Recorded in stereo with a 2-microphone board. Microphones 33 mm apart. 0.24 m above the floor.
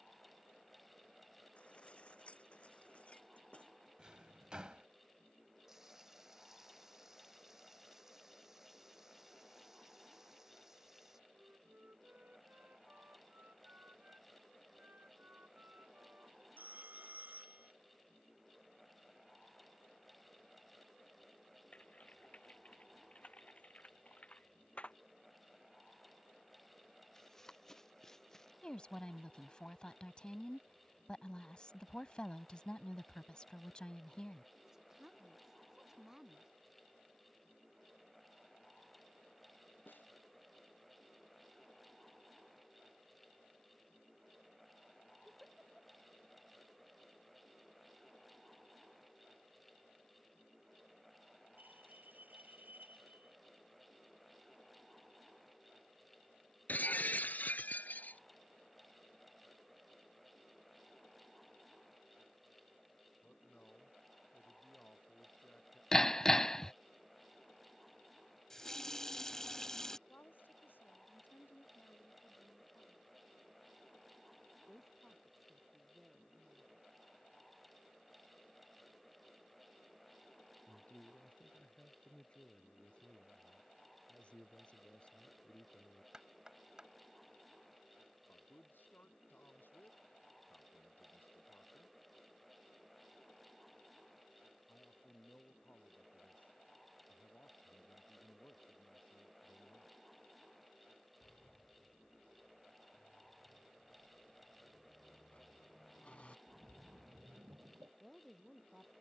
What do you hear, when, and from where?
1.6 s dishes clattering: 40° left (ahead or behind)
4.0 s a drawer: 30° right (ahead or behind)
5.7 s frying: 10° right (ahead or behind)
11.3 s a flute: 60° right (ahead or behind)
16.6 s a phone ringing: 65° right (ahead or behind)
21.7 s typing on a keyboard: 40° left (ahead or behind)
27.1 s running footsteps: 15° left (ahead or behind)
28.6 s a woman speaking: 30° left (ahead or behind)
34.6 s a woman speaking: 15° right (ahead or behind)
39.9 s a snare drum: 85° left
45.2 s a giggle: 5° left (ahead or behind)
51.6 s a bell: 65° right (ahead or behind)
56.7 s breaking glass: 65° left (ahead or behind)
63.2 s a man speaking: 35° left (ahead or behind)
65.9 s hammering: 15° left (ahead or behind)
68.5 s a running tap: 15° left (ahead or behind)
70.1 s a woman speaking: 85° left
74.7 s a woman speaking: centre (ahead or behind)
80.7 s a man speaking: 40° left (ahead or behind)
86.1 s knocking: 20° right (ahead or behind)
88.3 s a man speaking: 80° left
94.7 s a man speaking: 65° left (ahead or behind)
101.2 s a sliding door: 40° left (ahead or behind)
106.5 s a splash: 80° right
108.0 s a woman speaking: centre (ahead or behind)